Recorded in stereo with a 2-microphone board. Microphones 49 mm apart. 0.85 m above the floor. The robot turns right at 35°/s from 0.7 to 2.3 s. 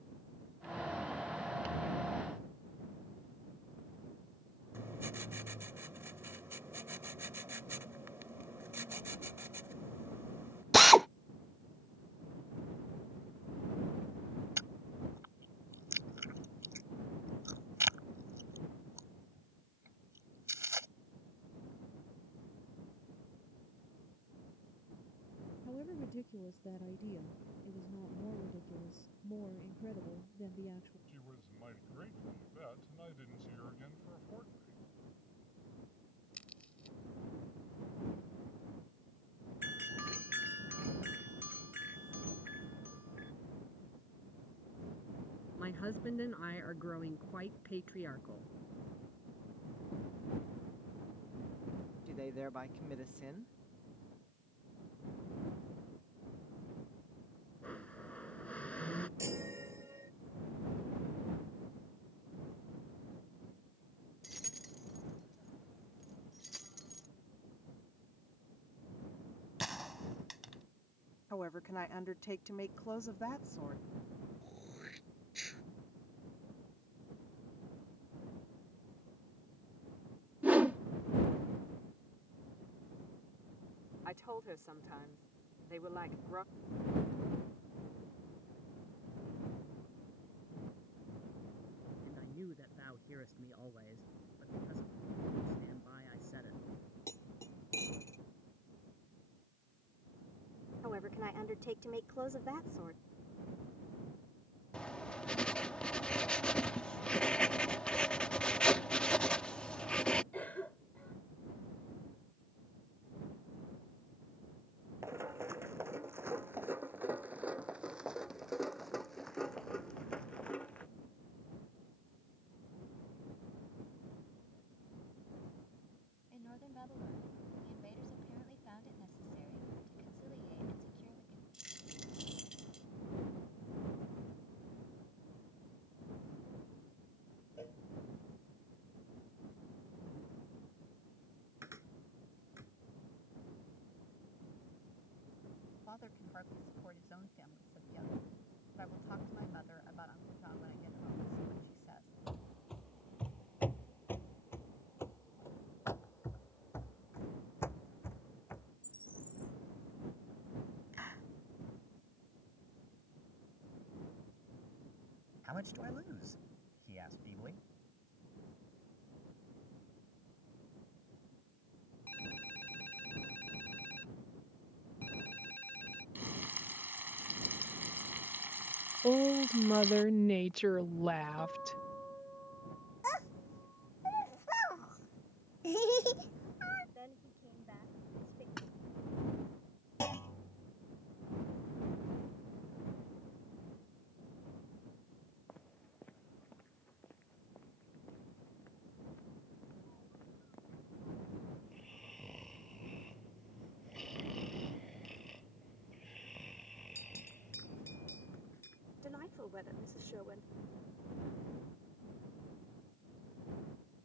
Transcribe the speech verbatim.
However ridiculous that idea, it was not more ridiculous, more incredible than the actual. She was mighty great from the vet, and I didn't see her again for a fortnight. My husband and I are growing quite patriarchal. Do they thereby commit a sin? However can I undertake to make clothes of that sort? I told her sometimes they were like gruff. And I knew that thou hearest me always, but because I couldn't stand by, I said it. However can I undertake to make clothes of that sort? In northern Babylon, the invaders apparently found it necessary to conciliate and secure the Father can hardly support his own family, said the other. But I will talk to my mother about Uncle John when I get home and see what she says. How much do I lose? He asked feebly. Old Mother Nature laughed. Then he came back, his face. Delightful weather, Missus Sherwin.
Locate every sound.
4.7 s writing: 60° right (ahead or behind)
10.7 s a drill: centre (ahead or behind)
14.6 s chewing: 70° right (ahead or behind)
25.6 s a woman speaking: 80° left
31.1 s a man speaking: 15° left (ahead or behind)
36.3 s a crack: 25° left (ahead or behind)
39.6 s a doorbell: 55° right (ahead or behind)
45.6 s a woman speaking: 40° left (ahead or behind)
52.1 s a man speaking: 25° right (ahead or behind)
57.6 s a blender: 25° left (ahead or behind)
59.2 s a chime: 80° right
64.2 s keys jangling: centre (ahead or behind)
69.6 s a gunshot: 10° right (ahead or behind)
71.3 s a woman speaking: 75° left (ahead or behind)
74.4 s throat clearing: 5° right (ahead or behind)
80.4 s a whoosh: 35° right (ahead or behind)
84.0 s a woman speaking: 75° right (ahead or behind)
92.0 s a man speaking: 85° right
97.1 s cutlery clinking: 85° left
100.8 s a woman speaking: 70° right (ahead or behind)
104.7 s writing: 25° left (ahead or behind)
110.3 s a cough: 30° left (ahead or behind)
115.0 s running footsteps: 75° right (ahead or behind); by 120.9 s 25° left (ahead or behind)
126.3 s a woman speaking: 20° left (ahead or behind)
131.5 s keys jangling: 15° right (ahead or behind)
137.6 s a cowbell: 65° left (ahead or behind)
141.6 s a cupboard door: 75° right (ahead or behind)
145.9 s a woman speaking: 75° left (ahead or behind)
152.3 s running footsteps: centre (ahead or behind); by 158.7 s 55° left (ahead or behind)
158.8 s a bird: 30° left (ahead or behind)
160.9 s a hiss: 60° right (ahead or behind)
165.4 s a man speaking: 85° right
172.1 s a ringtone: 45° left (ahead or behind)
176.2 s frying: 45° right (ahead or behind)
179.0 s a woman speaking: 10° left (ahead or behind)
181.4 s a guitar: 15° left (ahead or behind)
183.0 s a child speaking: 65° left (ahead or behind)
186.9 s a woman speaking: 60° right (ahead or behind)
188.6 s a splash: 10° left (ahead or behind)
190.0 s a clunk: 65° left (ahead or behind)
195.5 s footsteps: 20° left (ahead or behind); by 201.3 s 60° left (ahead or behind)
201.6 s snoring: 10° left (ahead or behind)
206.9 s a bell: 60° left (ahead or behind)
209.0 s a woman speaking: 65° right (ahead or behind)